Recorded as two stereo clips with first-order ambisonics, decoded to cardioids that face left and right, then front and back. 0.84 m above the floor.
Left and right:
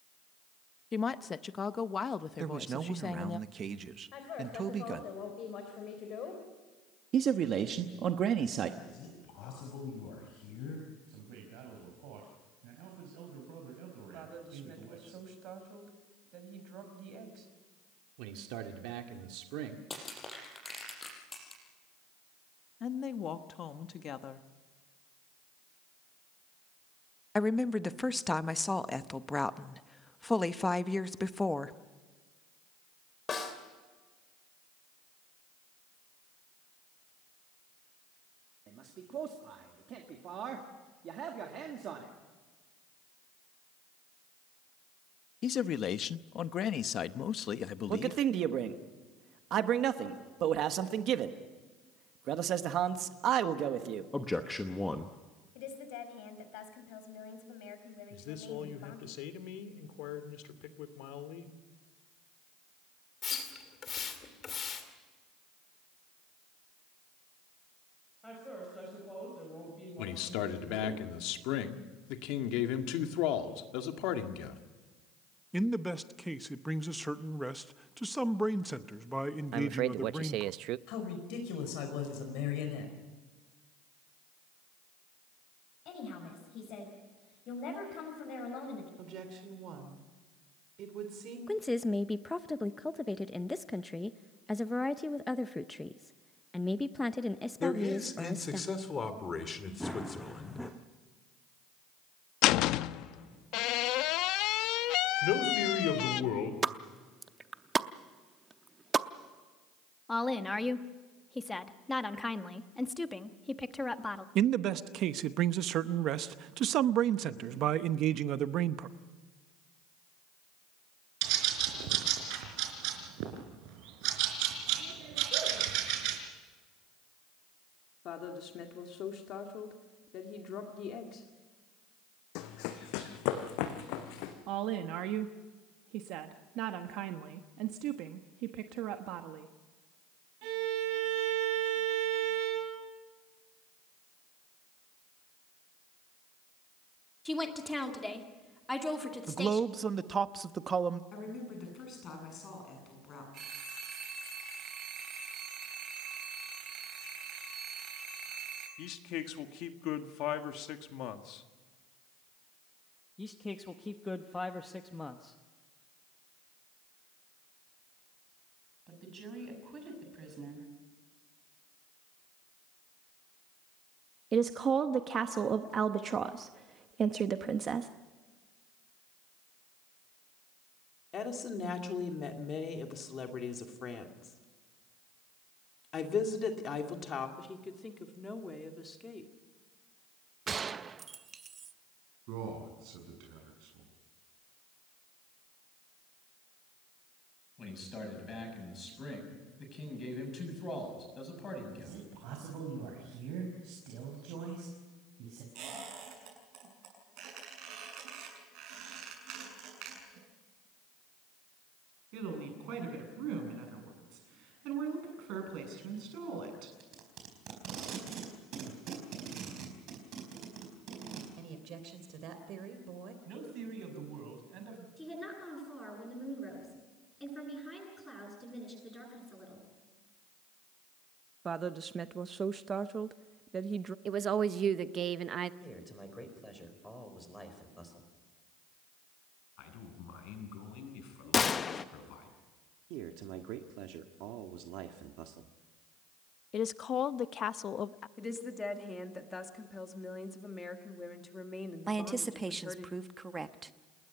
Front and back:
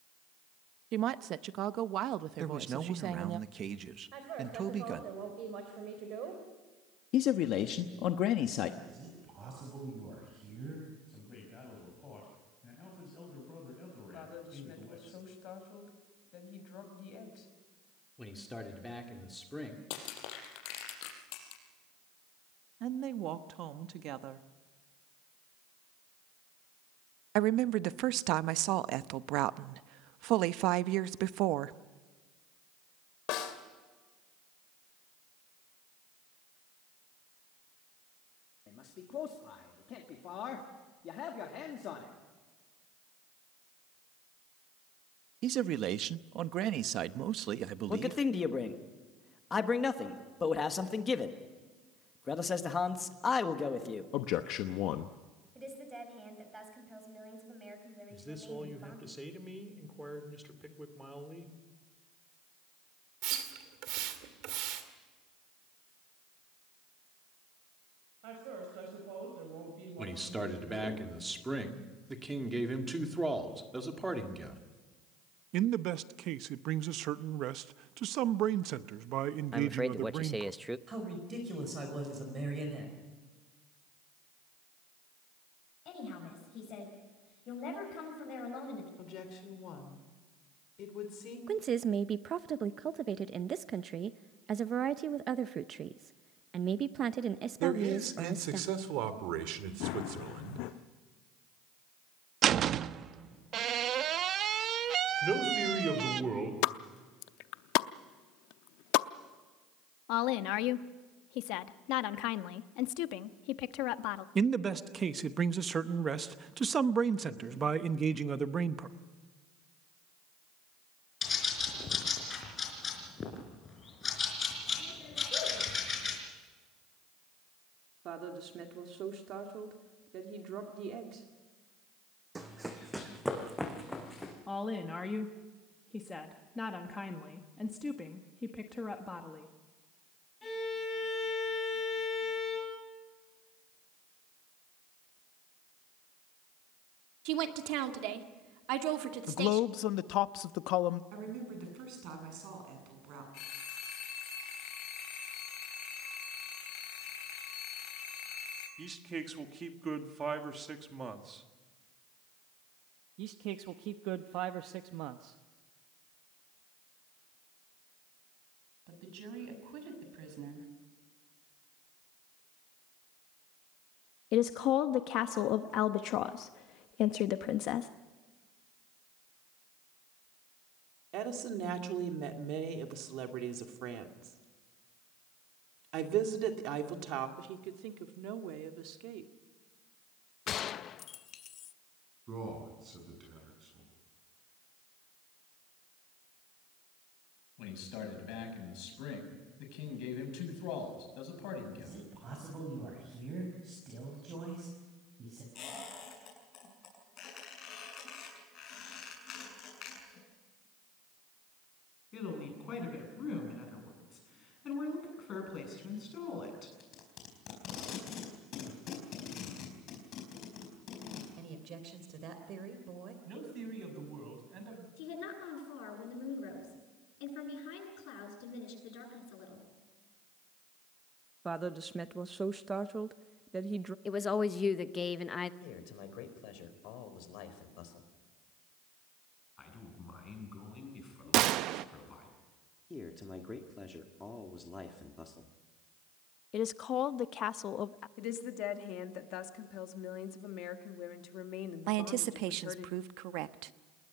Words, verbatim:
She might set Chicago wild with her There voice, was no as she one sang in around the the cages, At first, and I Toby suppose got there won't be much for me to do. He's a relation on Granny's side. Is it possible you are here? Some great battles were fought, and Alfred's elder brother Ethelred Father de came to the Smet was west. so startled that he dropped the eggs. When he started back in the spring, And they walked home together. I remembered the first time I saw Ethel Broughton, fully five years before. They must be close by. They can't be far. You have your hands on it. He's a relation on Granny's side mostly, I believe. What good thing do you bring? I bring nothing, but would have something given. Gretel says to Hans, I will go with you. Objection one. It is the dead hand that thus compels millions of American women Is to this remain all in you have to bondage. say to me? Inquired Mister Pickwick mildly. At first, I suppose there won't be when he much started back in the spring, the king gave him two thralls as a parting gift. In the best case, it brings a certain rest to some brain centers by engaging I'm afraid that other what you brain say is true. How ridiculous I was as a marionette. Anyhow, miss, he said, you'll never come from there alone in the... Objection one. It would seem... Quinces may be profitably cultivated in this country as a variety with other fruit trees, and may be planted in There espaliers is or a estam- successful operation in Switzerland. No theory of the world. All in, are you? He said, not unkindly, and stooping, he picked her up bodily. In the best case, it brings a certain rest to some brain centers by engaging other brain parts. Father de Smet was so startled that he dropped the eggs. All in, are you? He said, not unkindly, and stooping, he picked her up bodily. She went to town today. I drove her to the, the station. The globes on the tops of the column. I remember the first time I saw Ethel Broughton. Yeast cakes will keep good five or six months. Yeast cakes will keep good five or six months. But the jury acquitted the prisoner. It is called the Castle of Albatross, answered the princess. Edison naturally met many of the celebrities of France. I visited the Eiffel Tower, but he could think of no way of escape. God, said the Tattersall. When he started back in the spring, the king gave him two thralls as a parting gift. Is it possible you are here still, Joyce? He said. It'll need quite a bit of room, in other words, and we're looking for a place to install it. Any objections to that theory, boy? No theory of the world, and of... She had not gone far when the moon rose, and from behind the clouds diminished the darkness a little. Father de Smet was so startled that he dro- It was always you that gave, and I... There, to my great pleasure, all was life and bustle. I don't mind going if I provide. Here, to my great pleasure, all was life and bustle. It is called the Castle of... It is the dead hand that thus compels millions of American women to remain in the My anticipations proved correct.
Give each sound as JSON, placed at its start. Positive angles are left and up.
{"t": 0.9, "sound": "a woman speaking", "azimuth_deg": 155, "distance_m": 0.5}
{"t": 2.4, "sound": "a man speaking", "azimuth_deg": -135, "distance_m": 0.9}
{"t": 4.1, "sound": "a woman speaking", "azimuth_deg": 140, "distance_m": 3.5}
{"t": 7.1, "sound": "a man speaking", "azimuth_deg": -35, "distance_m": 0.9}
{"t": 8.8, "sound": "a man speaking", "azimuth_deg": 120, "distance_m": 5.0}
{"t": 11.1, "sound": "a man speaking", "azimuth_deg": -70, "distance_m": 4.5}
{"t": 14.1, "sound": "a woman speaking", "azimuth_deg": -45, "distance_m": 5.0}
{"t": 18.2, "sound": "a man speaking", "azimuth_deg": -85, "distance_m": 1.8}
{"t": 19.9, "sound": "crushing", "azimuth_deg": 10, "distance_m": 4.5}
{"t": 22.8, "sound": "a woman speaking", "azimuth_deg": 145, "distance_m": 1.0}
{"t": 27.4, "sound": "a woman speaking", "azimuth_deg": 170, "distance_m": 0.6}
{"t": 33.3, "sound": "a snare drum", "azimuth_deg": 25, "distance_m": 3.0}
{"t": 38.7, "sound": "a man speaking", "azimuth_deg": -40, "distance_m": 2.0}
{"t": 45.4, "sound": "a man speaking", "azimuth_deg": 140, "distance_m": 0.7}
{"t": 47.9, "sound": "a man speaking", "azimuth_deg": -60, "distance_m": 1.4}
{"t": 54.1, "sound": "a man speaking", "azimuth_deg": 10, "distance_m": 0.9}
{"t": 55.5, "sound": "a woman speaking", "azimuth_deg": 100, "distance_m": 4.5}
{"t": 58.1, "sound": "a man speaking", "azimuth_deg": 90, "distance_m": 2.5}
{"t": 63.2, "sound": "a splash", "azimuth_deg": 155, "distance_m": 2.5}
{"t": 68.2, "sound": "a woman speaking", "azimuth_deg": 180, "distance_m": 5.5}
{"t": 70.0, "sound": "a man speaking", "azimuth_deg": 100, "distance_m": 2.0}
{"t": 75.5, "sound": "a man speaking", "azimuth_deg": -175, "distance_m": 0.7}
{"t": 79.5, "sound": "a man speaking", "azimuth_deg": -95, "distance_m": 0.6}
{"t": 80.9, "sound": "a man speaking", "azimuth_deg": 110, "distance_m": 5.0}
{"t": 85.8, "sound": "a woman speaking", "azimuth_deg": 45, "distance_m": 5.5}
{"t": 89.0, "sound": "a woman speaking", "azimuth_deg": -45, "distance_m": 3.0}
{"t": 91.5, "sound": "a woman speaking", "azimuth_deg": 165, "distance_m": 0.6}
{"t": 97.6, "sound": "a man speaking", "azimuth_deg": 160, "distance_m": 2.0}
{"t": 99.8, "sound": "running footsteps", "azimuth_deg": 5, "distance_m": 2.5}
{"t": 102.4, "sound": "a door slam", "azimuth_deg": 125, "distance_m": 0.5}
{"t": 105.2, "sound": "a man speaking", "azimuth_deg": 110, "distance_m": 3.0}
{"t": 106.6, "sound": "a pop", "azimuth_deg": -15, "distance_m": 0.6}
{"t": 110.1, "sound": "a woman speaking", "azimuth_deg": 10, "distance_m": 1.0}
{"t": 114.3, "sound": "a man speaking", "azimuth_deg": -115, "distance_m": 0.8}
{"t": 121.2, "sound": "a bird", "azimuth_deg": -70, "distance_m": 4.5}
{"t": 128.1, "sound": "a woman speaking", "azimuth_deg": 135, "distance_m": 2.0}
{"t": 132.3, "sound": "running footsteps", "azimuth_deg": 105, "distance_m": 2.5}
{"t": 134.5, "sound": "a woman speaking", "azimuth_deg": -75, "distance_m": 1.2}
{"t": 140.4, "sound": "a violin", "azimuth_deg": -75, "distance_m": 7.0}
{"t": 147.2, "sound": "a woman speaking", "azimuth_deg": 175, "distance_m": 2.0}
{"t": 149.3, "sound": "a man speaking", "azimuth_deg": -20, "distance_m": 0.7}
{"t": 151.1, "sound": "a woman speaking", "azimuth_deg": 150, "distance_m": 8.0}
{"t": 153.3, "sound": "a phone ringing", "azimuth_deg": -35, "distance_m": 3.5}
{"t": 158.8, "sound": "a man speaking", "azimuth_deg": 110, "distance_m": 1.9}
{"t": 163.2, "sound": "a man speaking", "azimuth_deg": 170, "distance_m": 0.8}
{"t": 168.9, "sound": "a woman speaking", "azimuth_deg": -155, "distance_m": 6.5}
{"t": 174.3, "sound": "a woman speaking", "azimuth_deg": -30, "distance_m": 0.8}
{"t": 181.1, "sound": "a woman speaking", "azimuth_deg": 150, "distance_m": 2.5}
{"t": 187.4, "sound": "a woman speaking", "azimuth_deg": 165, "distance_m": 1.7}
{"t": 190.5, "sound": "a gunshot", "azimuth_deg": -30, "distance_m": 0.5}
{"t": 192.3, "sound": "a man speaking", "azimuth_deg": -115, "distance_m": 6.5}
{"t": 197.6, "sound": "a man speaking", "azimuth_deg": 20, "distance_m": 7.0}
{"t": 201.7, "sound": "a man speaking", "azimuth_deg": -120, "distance_m": 5.0}
{"t": 205.6, "sound": "a squeak", "azimuth_deg": -55, "distance_m": 7.5}
{"t": 212.1, "sound": "a woman speaking", "azimuth_deg": -60, "distance_m": 7.5}
{"t": 216.8, "sound": "tape being pulled", "azimuth_deg": -45, "distance_m": 4.5}
{"t": 221.4, "sound": "a woman speaking", "azimuth_deg": -135, "distance_m": 3.0}
{"t": 223.2, "sound": "a man speaking", "azimuth_deg": -130, "distance_m": 6.5}
{"t": 225.0, "sound": "a woman speaking", "azimuth_deg": 5, "distance_m": 8.5}
{"t": 231.4, "sound": "a woman speaking", "azimuth_deg": -120, "distance_m": 0.7}
{"t": 234.1, "sound": "a woman speaking", "azimuth_deg": -55, "distance_m": 0.7}
{"t": 235.6, "sound": "a man speaking", "azimuth_deg": 0, "distance_m": 4.0}
{"t": 239.6, "sound": "a man speaking", "azimuth_deg": 70, "distance_m": 6.5}
{"t": 241.3, "sound": "a gunshot", "azimuth_deg": 155, "distance_m": 0.6}
{"t": 242.9, "sound": "a man speaking", "azimuth_deg": -75, "distance_m": 1.5}
{"t": 246.5, "sound": "a woman speaking", "azimuth_deg": 40, "distance_m": 0.6}
{"t": 248.2, "sound": "a woman speaking", "azimuth_deg": 15, "distance_m": 1.9}
{"t": 251.9, "sound": "a woman speaking", "azimuth_deg": -165, "distance_m": 0.9}